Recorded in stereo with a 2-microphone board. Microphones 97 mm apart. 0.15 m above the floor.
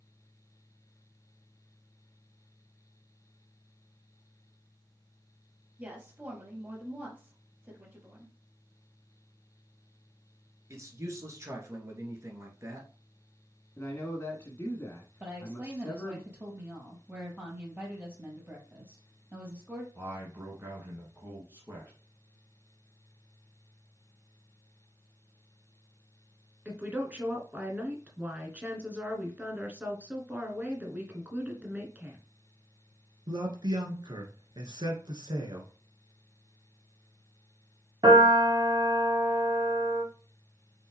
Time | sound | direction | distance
5.8 | a woman speaking | 20° right (ahead or behind) | 3.5 m
10.7 | a man speaking | 30° right (ahead or behind) | 2.0 m
13.8 | a man speaking | 25° left (ahead or behind) | 1.3 m
15.2 | a woman speaking | 20° right (ahead or behind) | 2.5 m
19.9 | a man speaking | 25° right (ahead or behind) | 2 m
26.6 | a woman speaking | 15° right (ahead or behind) | 1.8 m
33.3 | a man speaking | 50° right (ahead or behind) | 2 m
38.0 | a piano | 45° right (ahead or behind) | 3.5 m